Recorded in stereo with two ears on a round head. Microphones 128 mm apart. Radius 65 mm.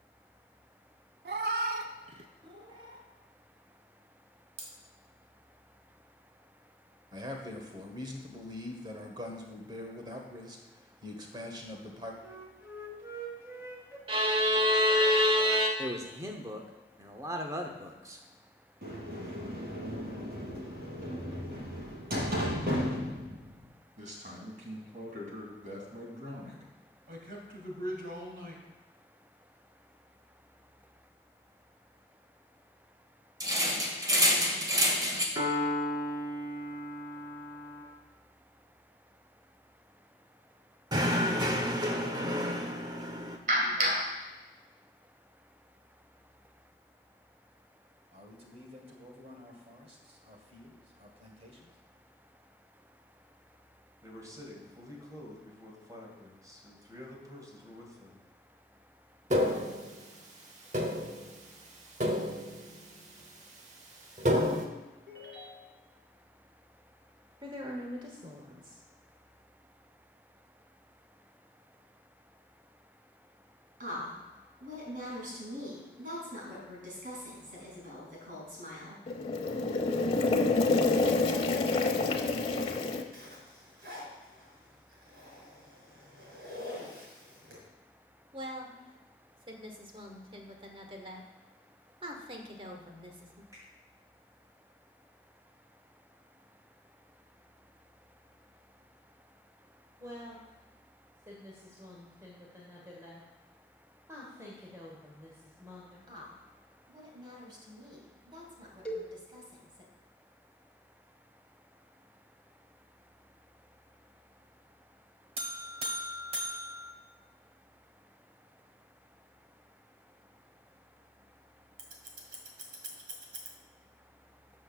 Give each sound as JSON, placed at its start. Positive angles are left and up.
{"t": 1.2, "sound": "a cat meowing", "side_deg": -70, "distance_m": 0.7}
{"t": 4.6, "sound": "cutlery clinking", "side_deg": -50, "distance_m": 2.5}
{"t": 7.1, "sound": "a man speaking", "side_deg": -30, "distance_m": 1.6}
{"t": 12.2, "sound": "a flute", "side_deg": -20, "distance_m": 1.5}
{"t": 14.1, "sound": "a violin", "side_deg": -40, "distance_m": 1.4}
{"t": 15.8, "sound": "a man speaking", "side_deg": -25, "distance_m": 0.9}
{"t": 18.8, "sound": "a sliding door", "side_deg": -70, "distance_m": 3.5}
{"t": 24.0, "sound": "a man speaking", "side_deg": -55, "distance_m": 3.0}
{"t": 27.1, "sound": "a man speaking", "side_deg": -65, "distance_m": 2.5}
{"t": 33.4, "sound": "a rattle", "side_deg": -25, "distance_m": 1.8}
{"t": 35.4, "sound": "a piano", "side_deg": -25, "distance_m": 2.0}
{"t": 40.9, "sound": "knocking", "side_deg": -30, "distance_m": 0.9}
{"t": 43.5, "sound": "a clap", "side_deg": -65, "distance_m": 1.9}
{"t": 48.1, "sound": "a man speaking", "side_deg": -45, "distance_m": 1.9}
{"t": 54.0, "sound": "a man speaking", "side_deg": -25, "distance_m": 2.5}
{"t": 59.3, "sound": "tapping", "side_deg": -50, "distance_m": 1.0}
{"t": 65.1, "sound": "a ringtone", "side_deg": -85, "distance_m": 3.0}
{"t": 67.4, "sound": "a woman speaking", "side_deg": -35, "distance_m": 1.1}
{"t": 73.8, "sound": "a woman speaking", "side_deg": -65, "distance_m": 5.0}
{"t": 79.1, "sound": "boiling", "side_deg": 40, "distance_m": 1.0}
{"t": 83.1, "sound": "a zipper", "side_deg": -80, "distance_m": 4.5}
{"t": 88.3, "sound": "a woman speaking", "side_deg": -35, "distance_m": 1.4}
{"t": 93.5, "sound": "a finger snap", "side_deg": -25, "distance_m": 5.5}
{"t": 100.0, "sound": "a woman speaking", "side_deg": -20, "distance_m": 1.8}
{"t": 106.1, "sound": "a woman speaking", "side_deg": -35, "distance_m": 2.0}
{"t": 108.8, "sound": "a cowbell", "side_deg": 5, "distance_m": 1.3}
{"t": 115.4, "sound": "a buzzer", "side_deg": -40, "distance_m": 1.1}
{"t": 121.8, "sound": "scissors", "side_deg": -65, "distance_m": 1.9}